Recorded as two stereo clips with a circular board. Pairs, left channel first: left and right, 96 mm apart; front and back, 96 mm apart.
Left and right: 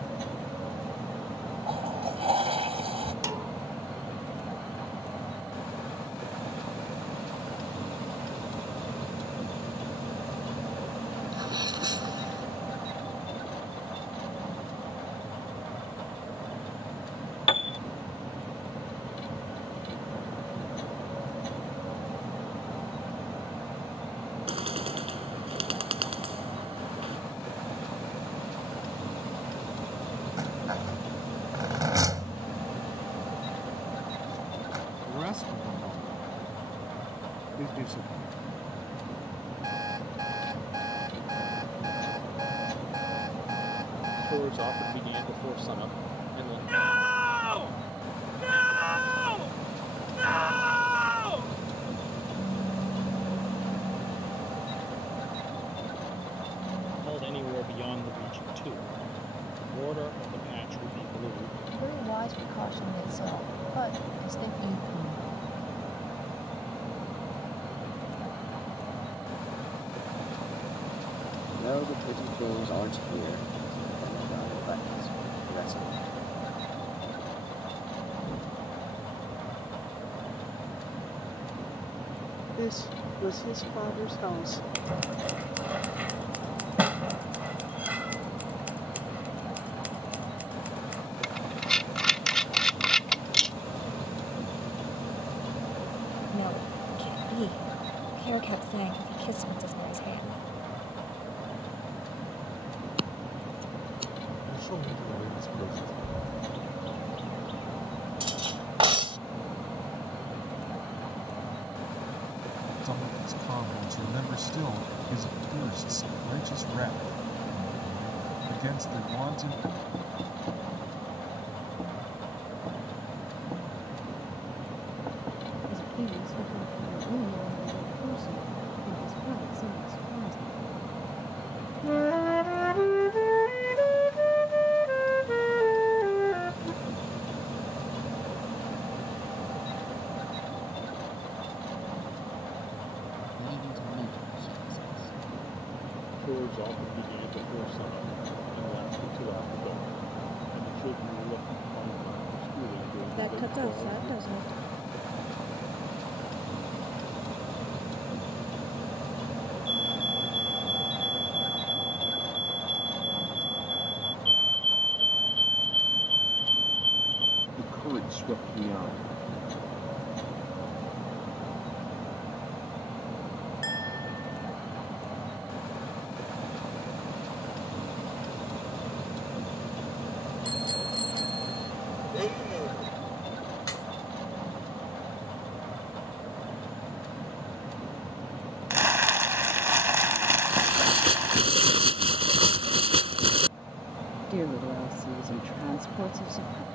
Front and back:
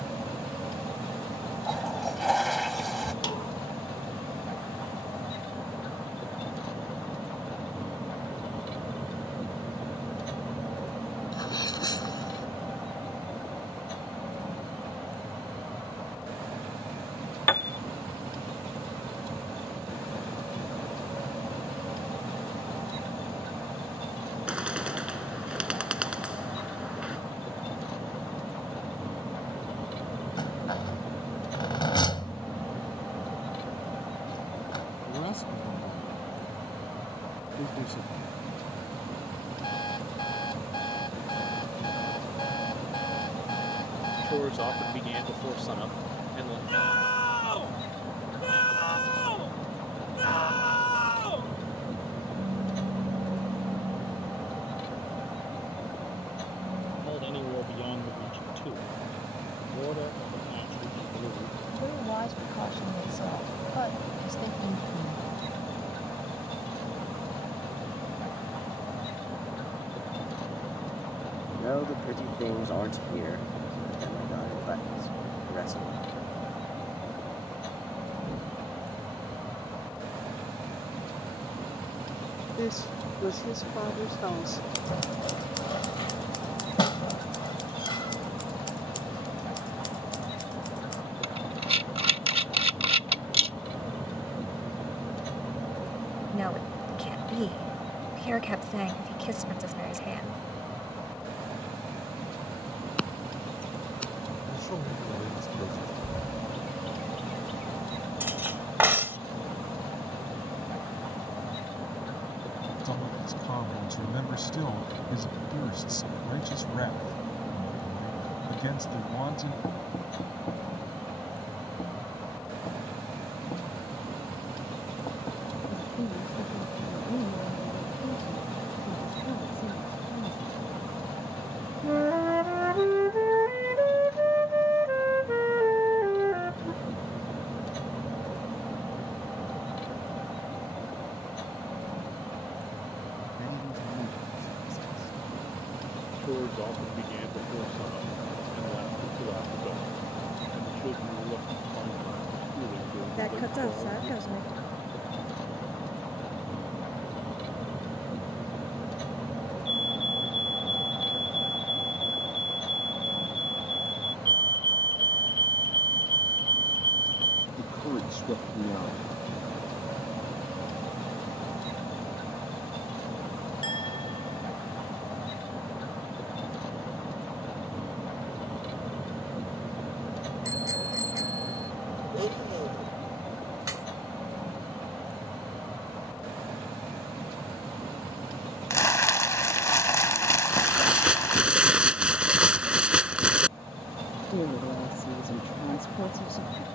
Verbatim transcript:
Rest of the model quickly submit. Storage off at the beginning before sunup, and like no, no, no. Held anywhere beyond the region two, the border of the patch will be blue. A very wise precaution in itself, but distinct eighteen. No, the pretty things aren't here, said the Demodyne buttons, caressingly. This was his father's house. No, it can't be. Pierre kept saying if he kissed Princess Mary's hand. We'll show into the lady's presence. Some of his comrades remember still his bursts of righteous wrath, when a boy, against the wanton As a king, stricken by any non-native of the Corso, and his pride somewhat surprised me. Not even to me, she emphasized. Tours often began before sunup and lasted till after dark, and the children were lucky to find time for schooling during the that late fall. That cuts us out, doesn't it? The current swept me on. Dear little Elsie was in transports of surprise.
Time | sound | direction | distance
1.7 | a toilet flushing | 90° right | ?
3.2 | a snare drum | 35° right | ?
11.3 | a sneeze | 45° right | ?
17.5 | a piano | 65° left | ?
24.5 | a bird | 100° right | ?
30.4 | a rattle | 40° right | ?
35.1 | a man speaking | 10° right | ?
39.6 | an alarm clock | 35° right | ?
44.2 | a man speaking | 85° right | ?
46.7 | a scream | 15° right | ?
52.3 | a pop | 155° left | ?
57.0 | a man speaking | straight ahead | ?
61.7 | a woman speaking | 45° left | ?
64.6 | a woman speaking | 50° right | ?
71.6 | a man speaking | 55° left | ?
78.2 | an explosion | 130° left | ?
82.6 | a woman speaking | 50° left | ?
84.8 | scissors | 20° right | ?
91.2 | breathing | 175° left | ?
96.3 | a woman speaking | 95° left | ?
103.0 | scissors | 80° right | ?
104.5 | a man speaking | 50° left | ?
106.0 | a bird | 90° left | ?
108.2 | cutlery clinking | 115° right | ?
112.8 | a man speaking | 45° right | ?
119.6 | knocking | 35° right | ?
125.7 | a woman speaking | 5° right | ?
131.8 | a flute | 160° left | ?
143.4 | a man speaking | 60° left | ?
146.2 | a man speaking | 70° left | ?
153.2 | a woman speaking | 55° right | ?
159.7 | a fire alarm | 10° right | ?
164.2 | a fire alarm | 165° left | ?
167.6 | a man speaking | 15° right | ?
173.6 | a clink | 35° left | ?
180.4 | a bicycle bell | 125° right | ?
182.1 | a blender | 170° right | ?
183.6 | dripping | 135° left | ?
188.7 | crumpling | 40° right | ?
190.5 | tearing paper | 100° right | ?
194.3 | a woman speaking | 15° right | ?